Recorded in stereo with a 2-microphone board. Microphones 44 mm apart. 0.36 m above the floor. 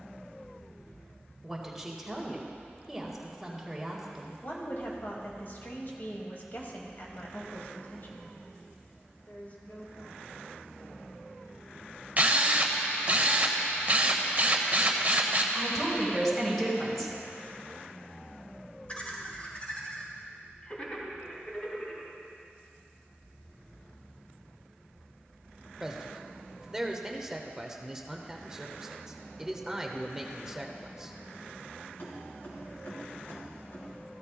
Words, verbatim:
What did she tell you? He asked with some curiosity. One would have thought that this strange being was guessing at my uncle's intention. There's no point. I don't think there's any difference. President, if there is any sacrifice in this unhappy circumstance, it is I who am making the sacrifice.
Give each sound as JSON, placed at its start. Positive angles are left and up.
{"t": 1.4, "sound": "a woman speaking", "side_deg": -10, "distance_m": 1.8}
{"t": 4.4, "sound": "a woman speaking", "side_deg": 50, "distance_m": 1.7}
{"t": 9.3, "sound": "a woman speaking", "side_deg": 45, "distance_m": 1.8}
{"t": 12.2, "sound": "a drill", "side_deg": -40, "distance_m": 1.0}
{"t": 15.5, "sound": "a woman speaking", "side_deg": 0, "distance_m": 2.5}
{"t": 18.9, "sound": "laughter", "side_deg": 25, "distance_m": 2.5}
{"t": 25.8, "sound": "a man speaking", "side_deg": -10, "distance_m": 0.9}
{"t": 32.0, "sound": "keys jangling", "side_deg": 55, "distance_m": 2.5}